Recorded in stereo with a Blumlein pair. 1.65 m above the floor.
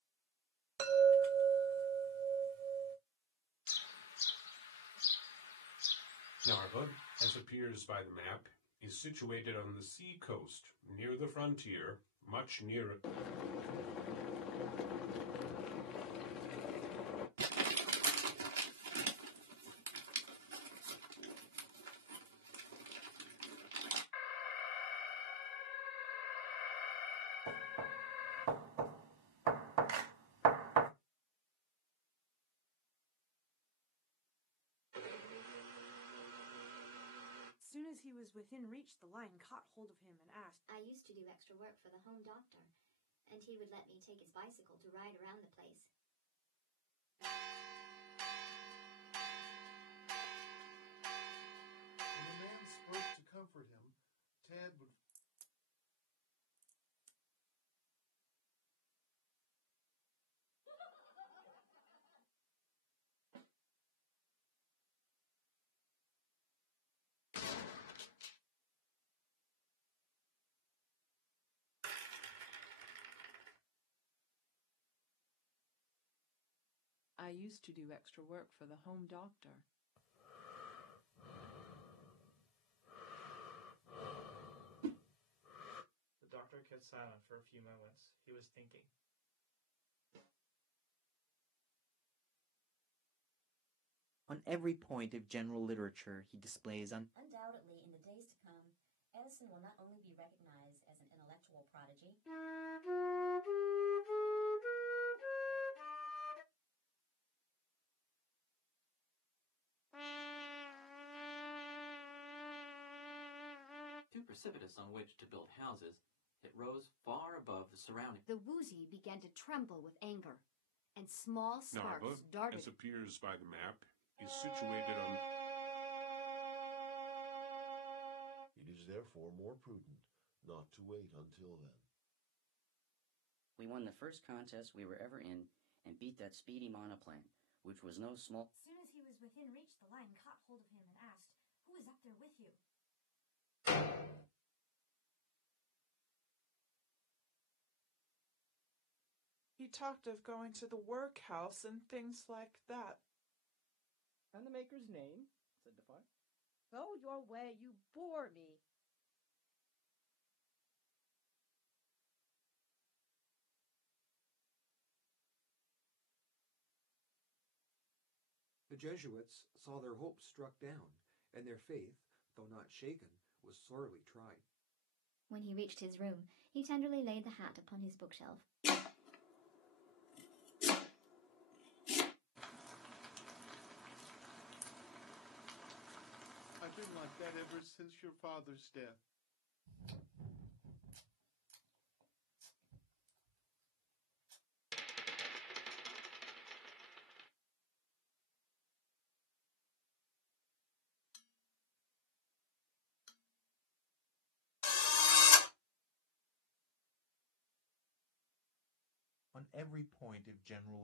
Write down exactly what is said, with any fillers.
Narva, as appears by the map, is situated on the sea coast, near the frontier, much nearer. As soon as he was within reach, the lion caught hold of him and asked, I used to do extra work for the home doctor, and he would let me take his bicycle to ride around the place. When the man spoke to comfort him, Tad would... I used to do extra work for the home doctor. The doctor kept silent for a few moments. He was thinking. On every point of general literature, he displays un- Undoubtedly, in the days to come, Edison will not only be recognized as an intellectual prodigy, too precipitous on which to build houses, it rose far above the surroundings. The woozy began to tremble with anger, and small sparks Narva, darted. As appears by the map, is situated on... It is therefore more prudent not to wait until then. We won the first contest we were ever in and beat that speedy monoplane, which was no small... As soon as he was within reach, the lion caught hold of him and asked, Who is up there with you? He talked of going to the workhouse and things like that. And the maker's name, said Defy. Go your way, you bore me. The Jesuits saw their hopes struck down, and their faith, though not shaken, was sorely tried. When he reached his room, he tenderly laid the hat upon his bookshelf. I've been like that ever since your father's death. On every point of general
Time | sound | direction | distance
0.8 | a chime | 45° right | 1.1 m
3.7 | a bird | 65° left | 0.5 m
6.5 | a man speaking | 55° left | 1.3 m
13.0 | boiling | 30° left | 0.6 m
17.4 | crumpling | 65° right | 1.2 m
24.1 | an alarm | 40° left | 1.0 m
27.5 | knocking | 45° right | 1.4 m
29.9 | a clap | 55° right | 0.8 m
34.9 | a blender | 65° right | 1.4 m
37.6 | a woman speaking | straight ahead | 0.7 m
40.7 | a woman speaking | 60° right | 1.3 m
47.2 | a bell | 45° right | 0.5 m
52.1 | a man speaking | 65° left | 1.5 m
55.1 | a crack | 60° right | 0.6 m
60.7 | laughter | 70° left | 1.3 m
63.4 | a snare drum | 65° right | 0.8 m
67.3 | a gunshot | 65° left | 0.6 m
71.8 | a rattle | 55° right | 1.2 m
77.2 | a woman speaking | 30° left | 0.6 m
80.0 | breathing | 30° left | 1.0 m
84.8 | a whoosh | 55° right | 1.0 m
86.2 | a man speaking | 60° right | 1.4 m
90.2 | a snare drum | 50° right | 1.1 m
94.3 | a man speaking | 20° right | 0.5 m
97.2 | a woman speaking | 60° right | 1.6 m
102.3 | a flute | 20° left | 0.7 m
109.9 | a trumpet | 10° left | 0.6 m
114.1 | a man speaking | 60° left | 1.1 m
118.3 | a woman speaking | 55° left | 0.5 m
121.7 | a man speaking | 55° right | 0.6 m
124.2 | a violin | 60° right | 1.7 m
128.6 | a man speaking | 25° right | 0.9 m
133.6 | a man speaking | 40° right | 0.6 m
138.5 | a woman speaking | 60° left | 1.7 m
143.7 | a door slam | 70° left | 1.3 m
149.6 | a woman speaking | 15° right | 0.8 m
154.3 | a man speaking | 40° right | 0.6 m
156.7 | a woman speaking | 20° left | 0.6 m
168.7 | a man speaking | 25° right | 0.8 m
175.3 | a woman speaking | 45° right | 0.7 m
178.6 | chopping | 30° left | 0.7 m
182.4 | frying | 5° right | 0.6 m
186.6 | a man speaking | 40° left | 0.7 m
189.7 | chewing | 60° right | 1.6 m
194.7 | a rattle | 15° right | 0.8 m
201.1 | a bell | 45° left | 1.1 m
204.6 | a drill | 60° left | 1.4 m
209.3 | a man speaking | 20° left | 1.0 m